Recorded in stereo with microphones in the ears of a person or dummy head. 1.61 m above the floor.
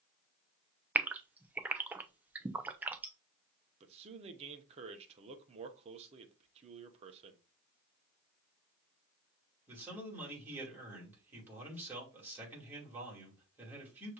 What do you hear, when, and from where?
0.9 s a gasp: 5° right (ahead or behind), 0.5 m
3.8 s a man speaking: 35° right (ahead or behind), 0.9 m
9.7 s a man speaking: 10° right (ahead or behind), 2.5 m